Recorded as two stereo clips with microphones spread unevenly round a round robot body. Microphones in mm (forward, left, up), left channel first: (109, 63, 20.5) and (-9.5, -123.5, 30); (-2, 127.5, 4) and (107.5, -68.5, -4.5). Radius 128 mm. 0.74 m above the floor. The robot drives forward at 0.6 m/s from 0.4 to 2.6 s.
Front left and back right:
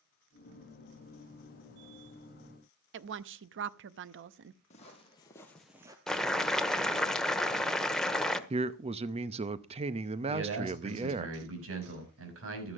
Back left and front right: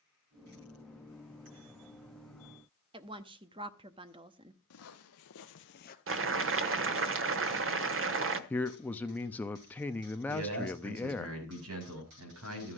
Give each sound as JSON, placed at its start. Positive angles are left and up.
{"t": 2.9, "sound": "a woman speaking", "azimuth_deg": -125, "distance_m": 0.7}
{"t": 4.7, "sound": "footsteps", "azimuth_deg": 125, "distance_m": 2.0}
{"t": 6.1, "sound": "boiling", "azimuth_deg": -30, "distance_m": 1.3}
{"t": 8.5, "sound": "a man speaking", "azimuth_deg": -160, "distance_m": 0.6}
{"t": 10.3, "sound": "a man speaking", "azimuth_deg": -100, "distance_m": 6.0}